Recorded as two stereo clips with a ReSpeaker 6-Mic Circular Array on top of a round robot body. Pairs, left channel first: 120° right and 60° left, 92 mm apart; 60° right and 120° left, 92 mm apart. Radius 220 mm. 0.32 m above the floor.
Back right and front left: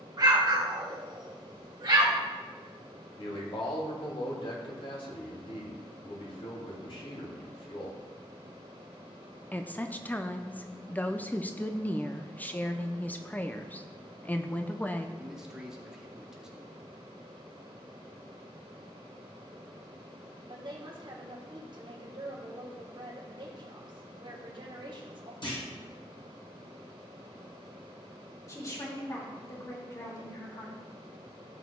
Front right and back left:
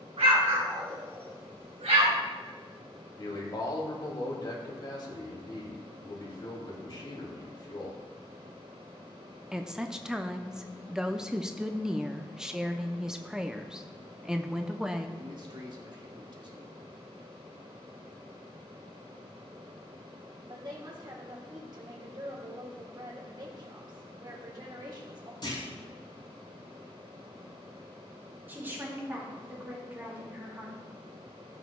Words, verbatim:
Nearly all of our below-deck capacity, indeed, will be filled with machinery and fuel. At such times, those who stood near shared in his prayers and went away. Mysteries of hypnotism. But they must have enough wheat to make a durable loaf of bread and bake shops, where for generations all... She shrank back with a great dread in her heart.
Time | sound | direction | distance
0.2 | an explosion | 105° left | 1.8 m
3.2 | a man speaking | 100° right | 2.5 m
9.5 | a woman speaking | 165° right | 0.8 m
15.2 | a man speaking | 140° left | 2 m
20.5 | a woman speaking | 85° left | 3.5 m
25.4 | a clunk | 95° right | 4 m
28.5 | a woman speaking | 175° right | 3 m